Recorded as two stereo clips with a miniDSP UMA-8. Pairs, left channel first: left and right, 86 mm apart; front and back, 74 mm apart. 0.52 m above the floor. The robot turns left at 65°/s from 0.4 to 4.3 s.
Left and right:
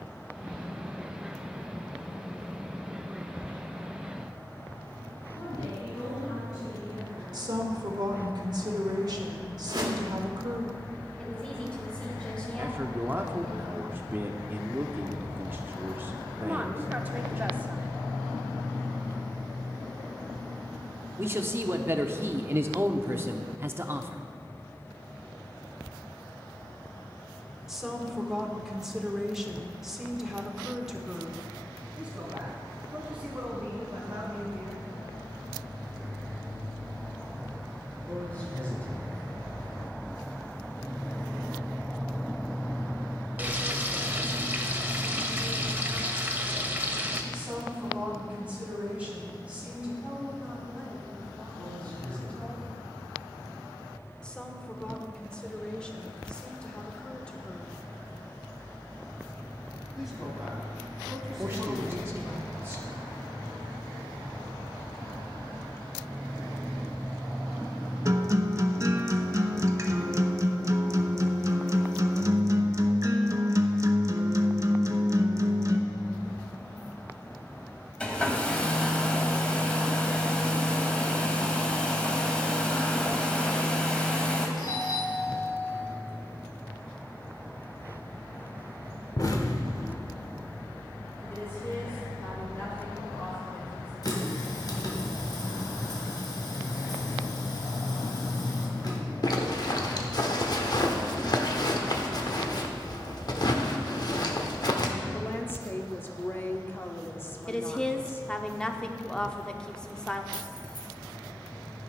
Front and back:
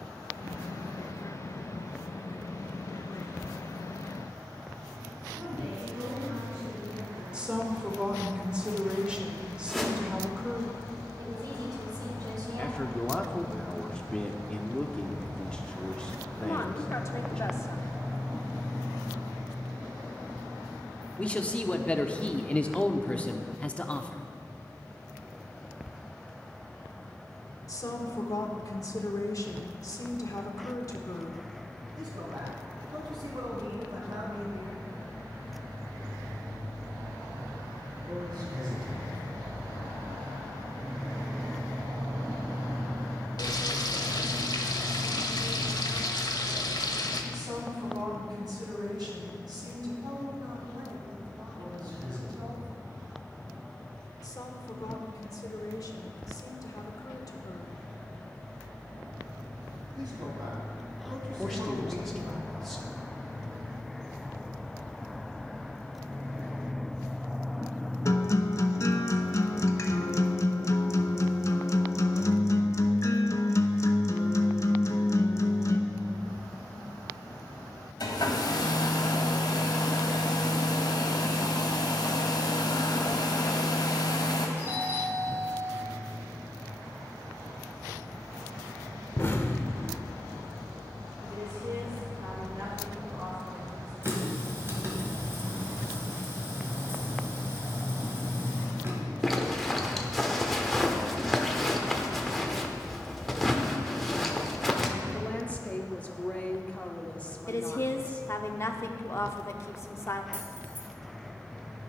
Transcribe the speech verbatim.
Some forgotten consideration seem to have occurred. After delightful hours spent in looking at these choice things. Come on, we've got to make the best of it. We shall see what better he, in his own person, has to offer. Some forgotten consideration seem to have occurred to her. Please go back. Don't you see what will be if I'm not here? Some forgotten consideration seem to follow not life. Some forgotten consideration seem to have occurred to her. Please go back. Or still resist violence. It is his having nothing to offer that keeps him silent.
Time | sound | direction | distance
5.3 | a woman speaking | 130° left | 5 m
7.3 | a woman speaking | 110° right | 1.5 m
9.7 | a whoosh | 95° right | 1.6 m
11.2 | a woman speaking | 165° left | 2.5 m
12.6 | a man speaking | 65° right | 0.7 m
16.4 | a woman speaking | 30° right | 0.8 m
21.2 | a man speaking | 60° right | 0.7 m
27.7 | a woman speaking | 5° right | 1.2 m
31.9 | a man speaking | 165° right | 4 m
38.1 | a man speaking | 160° left | 4 m
43.4 | frying | 25° right | 1.0 m
47.3 | a woman speaking | 165° right | 3 m
50.0 | a woman speaking | 170° left | 3.5 m
51.5 | a man speaking | 165° left | 4 m
54.2 | a woman speaking | 15° left | 1.3 m
60.0 | a man speaking | straight behind | 4 m
61.4 | a man speaking | 85° right | 1.2 m
68.0 | a guitar | 40° right | 0.9 m
78.0 | a hair dryer | 10° left | 1.5 m
84.6 | a doorbell | 125° left | 3 m
89.2 | an explosion | 50° left | 0.9 m
91.3 | a woman speaking | 145° left | 2.5 m
94.0 | a running tap | 125° left | 2 m
99.2 | a zipper | 85° left | 1.0 m
105.1 | a woman speaking | 55° left | 1.0 m
107.5 | a woman speaking | 15° left | 0.8 m
110.3 | keys jangling | 60° left | 2 m